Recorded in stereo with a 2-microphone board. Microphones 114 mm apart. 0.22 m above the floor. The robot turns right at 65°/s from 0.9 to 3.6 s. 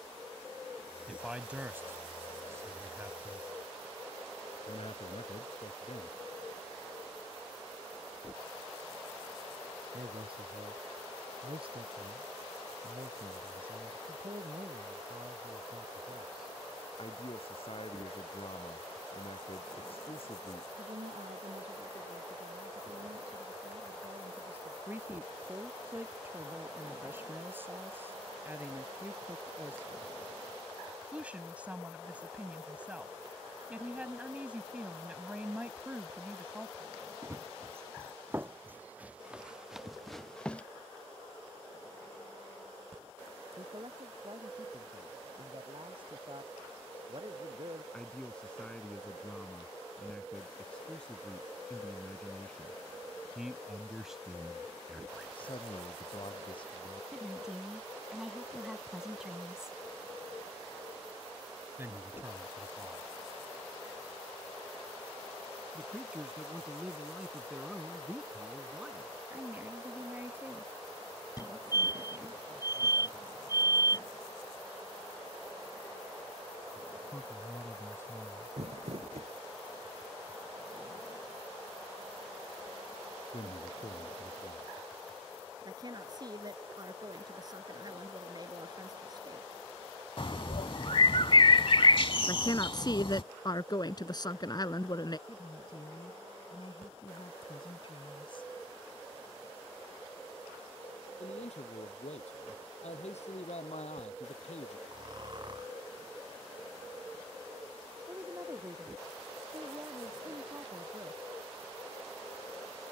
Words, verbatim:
If I durst, so we have to... We're going to have to look at stuff again. Hey, this is like... Most of them, ultimately, are prepared knowing how to affect the horse. Ideal society is a drama, and offered exclusively... Three feet full quick turbo in the bechamel sauce, adding a pre-cooked oyster. Lucian was somewhat of this opinion himself, yet he had an uneasy feeling that Rain might prove to be the culprit. We collected quite a few things, and got lost the fact, what is the good? Ideal society is a drama, enacted exclusively in the imagination. He understood everything. Suddenly, the dog disappeared. Good night, dearie, and I hope you'll have pleasant dreams. Then he returned to the farm. The creatures that want to live a life of their own, we call wild. I'm married to be married too. What's the matter here? Purple rather than small. Then he returned to the farm. I cannot see that our going to the sunken island will enable our friends to escape. I cannot see that our going to the sunken island would enable... Good night, dearie, and I hope you have pleasant dreams. In the interval of waiting, I hastily ran my eye through the pages. There was another reason. There was improper growth.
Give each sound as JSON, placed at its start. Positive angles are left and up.
{"t": 1.1, "sound": "a man speaking", "side_deg": 0}
{"t": 4.7, "sound": "a man speaking", "side_deg": 65}
{"t": 9.9, "sound": "a man speaking", "side_deg": -50}
{"t": 14.1, "sound": "a man speaking", "side_deg": -45}
{"t": 17.0, "sound": "a man speaking", "side_deg": 55}
{"t": 20.8, "sound": "a woman speaking", "side_deg": -65}
{"t": 24.9, "sound": "a woman speaking", "side_deg": -20}
{"t": 31.1, "sound": "a woman speaking", "side_deg": -10}
{"t": 37.2, "sound": "running footsteps", "side_deg": -25}
{"t": 43.6, "sound": "a man speaking", "side_deg": -45}
{"t": 47.9, "sound": "a man speaking", "side_deg": 10}
{"t": 53.4, "sound": "a man speaking", "side_deg": -5}
{"t": 55.4, "sound": "a man speaking", "side_deg": 50}
{"t": 57.1, "sound": "a woman speaking", "side_deg": -5}
{"t": 61.8, "sound": "a man speaking", "side_deg": -20}
{"t": 65.8, "sound": "a man speaking", "side_deg": -10}
{"t": 69.3, "sound": "a woman speaking", "side_deg": -20}
{"t": 71.4, "sound": "a fire alarm", "side_deg": 35}
{"t": 77.1, "sound": "a man speaking", "side_deg": 25}
{"t": 78.6, "sound": "crumpling", "side_deg": -75}
{"t": 83.3, "sound": "a man speaking", "side_deg": 60}
{"t": 85.6, "sound": "a woman speaking", "side_deg": -35}
{"t": 90.2, "sound": "a bird", "side_deg": 50}
{"t": 92.2, "sound": "a woman speaking", "side_deg": 40}
{"t": 95.3, "sound": "a woman speaking", "side_deg": 50}
{"t": 101.2, "sound": "a man speaking", "side_deg": 75}
{"t": 104.9, "sound": "snoring", "side_deg": -40}
{"t": 108.1, "sound": "a woman speaking", "side_deg": -25}